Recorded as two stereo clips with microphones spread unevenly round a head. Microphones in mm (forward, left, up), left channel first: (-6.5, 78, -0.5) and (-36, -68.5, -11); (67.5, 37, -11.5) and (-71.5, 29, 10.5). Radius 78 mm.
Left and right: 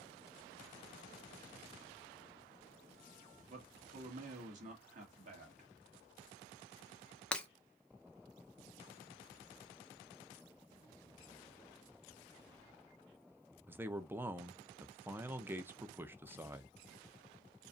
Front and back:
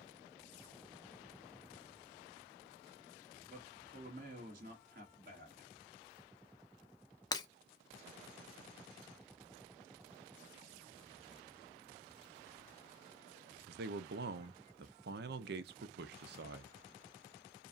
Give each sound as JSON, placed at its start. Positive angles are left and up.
{"t": 3.5, "sound": "a man speaking", "azimuth_deg": -140, "distance_m": 2.5}
{"t": 7.3, "sound": "breaking glass", "azimuth_deg": 25, "distance_m": 0.7}
{"t": 13.7, "sound": "a man speaking", "azimuth_deg": 180, "distance_m": 0.7}